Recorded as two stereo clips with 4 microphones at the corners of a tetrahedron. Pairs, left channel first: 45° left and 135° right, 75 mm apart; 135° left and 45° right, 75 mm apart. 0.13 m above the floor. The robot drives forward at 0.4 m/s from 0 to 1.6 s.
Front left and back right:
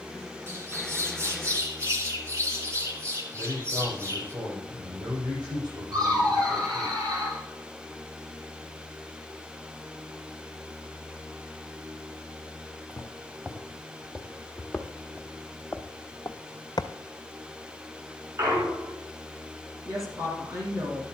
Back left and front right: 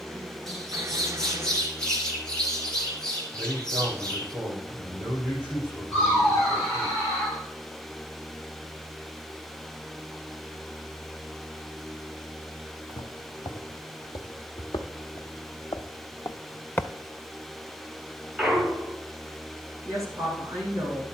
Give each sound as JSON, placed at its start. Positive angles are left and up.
{"t": 0.5, "sound": "a bird", "azimuth_deg": -140, "distance_m": 1.7}
{"t": 3.3, "sound": "a man speaking", "azimuth_deg": -115, "distance_m": 5.0}
{"t": 5.9, "sound": "laughter", "azimuth_deg": -125, "distance_m": 3.0}
{"t": 12.9, "sound": "footsteps", "azimuth_deg": 150, "distance_m": 2.5}
{"t": 18.4, "sound": "a clunk", "azimuth_deg": -125, "distance_m": 1.4}
{"t": 19.9, "sound": "a woman speaking", "azimuth_deg": -95, "distance_m": 4.5}